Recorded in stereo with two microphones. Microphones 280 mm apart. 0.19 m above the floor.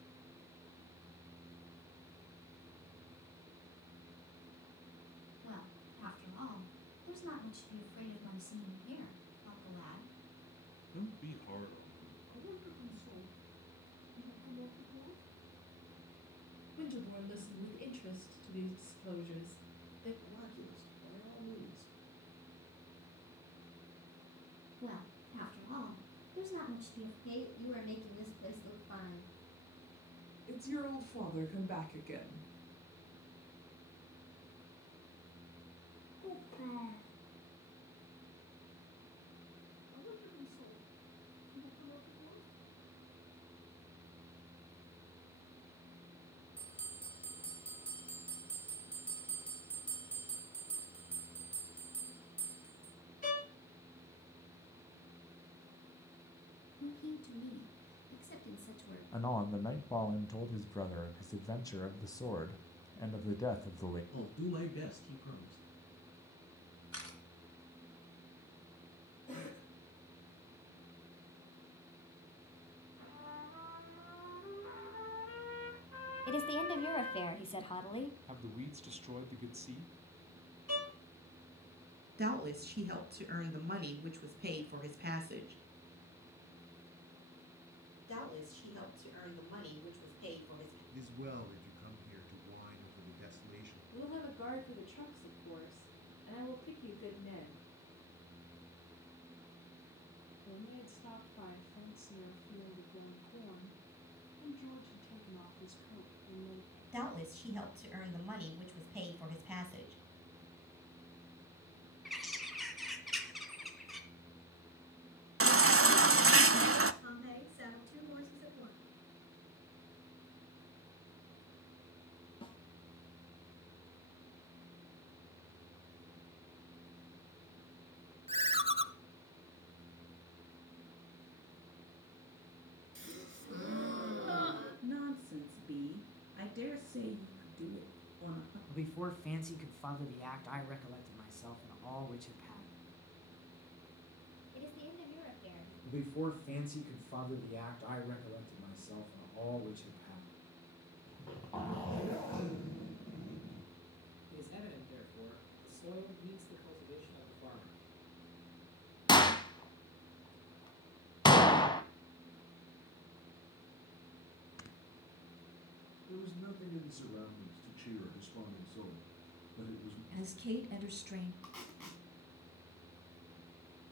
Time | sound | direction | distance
5.4 | a woman speaking | 50° left (ahead or behind) | 6.5 m
10.9 | a man speaking | 35° left (ahead or behind) | 1.7 m
12.3 | a man speaking | 40° right (ahead or behind) | 3 m
16.8 | a woman speaking | 30° left (ahead or behind) | 5 m
20.2 | a man speaking | 50° left (ahead or behind) | 5.5 m
24.8 | a woman speaking | 25° right (ahead or behind) | 2 m
27.2 | a woman speaking | 50° left (ahead or behind) | 4.5 m
30.5 | a woman speaking | 35° left (ahead or behind) | 4.5 m
36.2 | a child speaking | 35° left (ahead or behind) | 5.5 m
39.9 | a man speaking | 50° left (ahead or behind) | 5.5 m
46.6 | a bell | 5° left (ahead or behind) | 2.5 m
53.2 | a violin | 25° left (ahead or behind) | 2.5 m
56.8 | a woman speaking | 40° left (ahead or behind) | 1.6 m
59.1 | a man speaking | 10° left (ahead or behind) | 1.0 m
64.1 | a woman speaking | 50° left (ahead or behind) | 1.9 m
66.9 | a camera shutter | 55° right (ahead or behind) | 2.5 m
69.3 | a cough | 25° left (ahead or behind) | 6 m
73.0 | a trumpet | 50° left (ahead or behind) | 4 m
76.3 | a woman speaking | 20° left (ahead or behind) | 1.4 m
78.3 | a man speaking | 25° right (ahead or behind) | 1.1 m
80.7 | a violin | 60° right (ahead or behind) | 4.5 m
82.2 | a woman speaking | 35° right (ahead or behind) | 2 m
88.1 | a woman speaking | 50° left (ahead or behind) | 6 m
90.9 | a man speaking | 40° right (ahead or behind) | 1.7 m
93.9 | a woman speaking | 45° left (ahead or behind) | 5.5 m
100.5 | a woman speaking | 20° left (ahead or behind) | 5 m
106.9 | a woman speaking | 10° right (ahead or behind) | 4.5 m
112.0 | a bird | centre (ahead or behind) | 1.4 m
115.4 | a baby crying | 50° right (ahead or behind) | 0.5 m
117.0 | a woman speaking | 45° right (ahead or behind) | 3 m
122.4 | a snare drum | 15° left (ahead or behind) | 0.8 m
128.3 | a ringtone | 20° right (ahead or behind) | 0.5 m
132.9 | a gasp | 45° right (ahead or behind) | 1.3 m
134.8 | a woman speaking | 35° right (ahead or behind) | 2 m
138.7 | a man speaking | centre (ahead or behind) | 2 m
144.5 | a woman speaking | 50° left (ahead or behind) | 4.5 m
145.8 | a man speaking | 30° left (ahead or behind) | 5 m
151.1 | a zipper | 15° left (ahead or behind) | 5.5 m
154.3 | a man speaking | 55° left (ahead or behind) | 6 m
159.1 | a gunshot | 15° left (ahead or behind) | 0.8 m
164.6 | snoring | 10° left (ahead or behind) | 0.8 m
166.1 | a man speaking | 50° left (ahead or behind) | 4.5 m
170.1 | a woman speaking | 35° right (ahead or behind) | 1.4 m
171.4 | tape being pulled | 5° left (ahead or behind) | 4.5 m